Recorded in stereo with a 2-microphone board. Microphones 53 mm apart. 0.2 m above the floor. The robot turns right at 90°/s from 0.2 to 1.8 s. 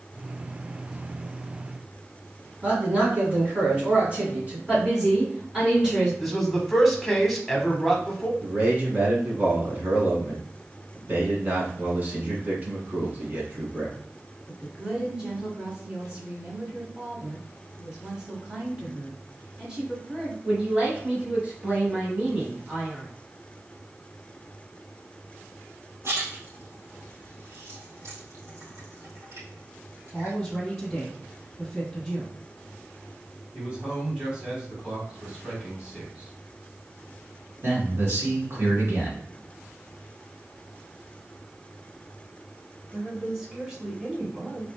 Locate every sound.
2.6 s a man speaking: 30° right (ahead or behind), 1.9 m
4.7 s a woman speaking: 10° right (ahead or behind), 1.9 m
6.2 s a man speaking: centre (ahead or behind), 1.0 m
8.4 s a man speaking: 35° right (ahead or behind), 1.7 m
14.5 s a woman speaking: 20° right (ahead or behind), 1.4 m
20.4 s a man speaking: 30° right (ahead or behind), 1.1 m
26.0 s a splash: 60° right (ahead or behind), 1.9 m
30.1 s a man speaking: 5° left (ahead or behind), 1.8 m
33.5 s a man speaking: 20° right (ahead or behind), 1.7 m
37.6 s a man speaking: 50° right (ahead or behind), 2 m
42.9 s a woman speaking: 10° right (ahead or behind), 1.9 m